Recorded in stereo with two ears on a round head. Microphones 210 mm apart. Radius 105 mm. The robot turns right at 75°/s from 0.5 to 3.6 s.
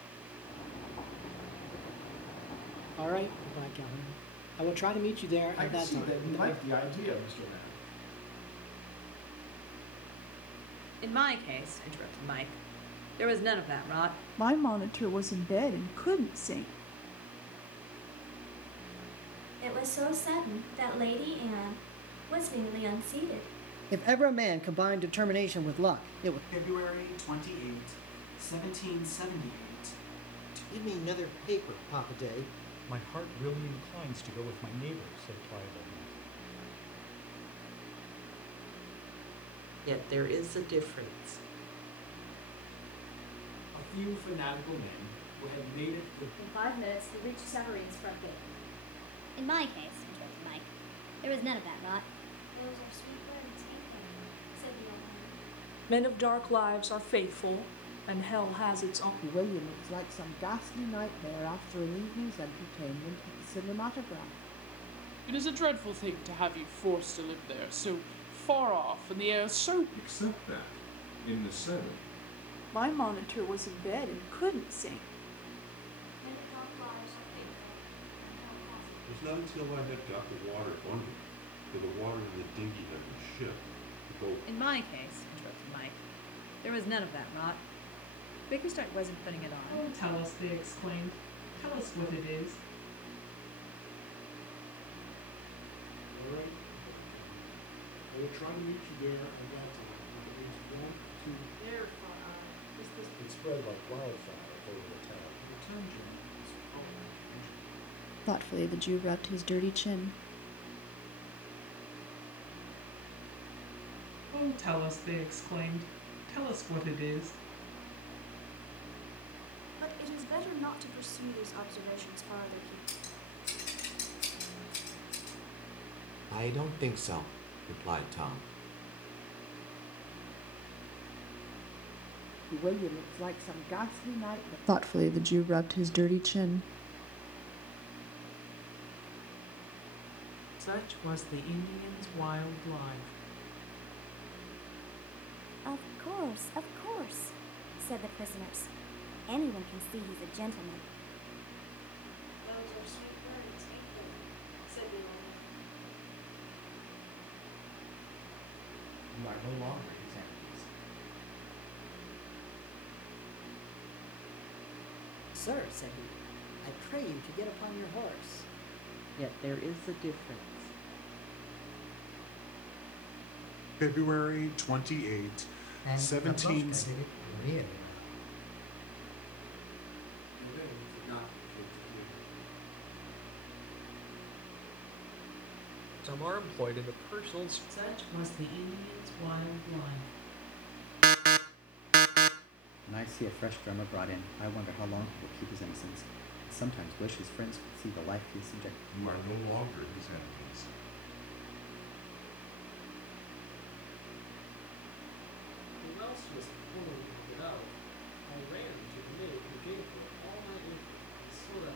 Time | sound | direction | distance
3.0 | a man speaking | 10° right | 1.1 m
5.6 | a man speaking | 75° left (ahead or behind) | 5 m
11.0 | a woman speaking | 45° right (ahead or behind) | 1.8 m
14.4 | a woman speaking | 10° left (ahead or behind) | 0.8 m
19.6 | a woman speaking | 45° right (ahead or behind) | 4 m
23.9 | a man speaking | 35° right (ahead or behind) | 0.6 m
26.5 | a man speaking | 80° left | 5.5 m
30.7 | a man speaking | 30° left (ahead or behind) | 1.7 m
32.9 | a man speaking | centre (ahead or behind) | 1.9 m
39.9 | a woman speaking | 65° right (ahead or behind) | 1.7 m
43.7 | a man speaking | 80° left | 4.5 m
46.4 | a woman speaking | 55° left (ahead or behind) | 1.7 m
49.4 | a woman speaking | 30° right (ahead or behind) | 1.4 m
52.5 | a woman speaking | 65° left (ahead or behind) | 4 m
55.9 | a woman speaking | 50° left (ahead or behind) | 1.3 m
59.2 | a woman speaking | 15° left (ahead or behind) | 1.0 m
65.3 | a woman speaking | 25° right (ahead or behind) | 1.0 m
70.0 | a man speaking | 75° left (ahead or behind) | 7.5 m
72.7 | a woman speaking | 10° left (ahead or behind) | 1.5 m
76.2 | a woman speaking | 75° left (ahead or behind) | 4.5 m
79.1 | a man speaking | 40° right (ahead or behind) | 6 m
84.5 | a woman speaking | 35° left (ahead or behind) | 1.2 m
89.7 | a woman speaking | 65° left (ahead or behind) | 4 m
96.1 | a man speaking | 70° left (ahead or behind) | 8 m
101.6 | a woman speaking | 20° right (ahead or behind) | 6 m
103.2 | a man speaking | 25° left (ahead or behind) | 3 m
105.4 | a man speaking | 80° left | 5.5 m
108.3 | a woman speaking | 30° left (ahead or behind) | 0.7 m
114.3 | a woman speaking | 45° right (ahead or behind) | 4.5 m
119.8 | a woman speaking | 75° right (ahead or behind) | 1.8 m
122.9 | scissors | 50° left (ahead or behind) | 5.5 m
126.3 | a man speaking | 25° right (ahead or behind) | 1.8 m
132.5 | a woman speaking | 10° left (ahead or behind) | 1.1 m
134.7 | a woman speaking | 15° right (ahead or behind) | 0.6 m
140.6 | a woman speaking | 60° left (ahead or behind) | 2 m
145.7 | a woman speaking | 10° right (ahead or behind) | 1.0 m
152.4 | a woman speaking | 70° left (ahead or behind) | 8.5 m
159.1 | a man speaking | 20° right (ahead or behind) | 3.5 m
165.3 | a man speaking | 40° left (ahead or behind) | 1.5 m
169.2 | a woman speaking | 5° left (ahead or behind) | 0.7 m
173.8 | a man speaking | 50° left (ahead or behind) | 1.7 m
175.8 | a man speaking | 65° left (ahead or behind) | 3 m
180.4 | a man speaking | 70° left (ahead or behind) | 8 m
186.0 | a man speaking | 5° right (ahead or behind) | 1.8 m
187.7 | a woman speaking | 25° right (ahead or behind) | 7 m
191.0 | an alarm | 40° right (ahead or behind) | 0.7 m
192.9 | a man speaking | 35° left (ahead or behind) | 1.0 m
198.9 | a man speaking | 60° left (ahead or behind) | 3 m
205.8 | a man speaking | 65° left (ahead or behind) | 8 m